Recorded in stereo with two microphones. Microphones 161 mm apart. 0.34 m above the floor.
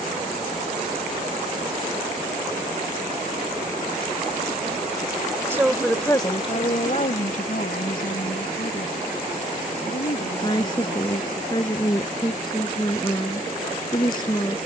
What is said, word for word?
So for the present, I will allow him to go and examine the photo. My sister presently takes into um pretty small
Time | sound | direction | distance
5.5 | a woman speaking | 15° right (ahead or behind) | ?
10.4 | a woman speaking | 30° left (ahead or behind) | ?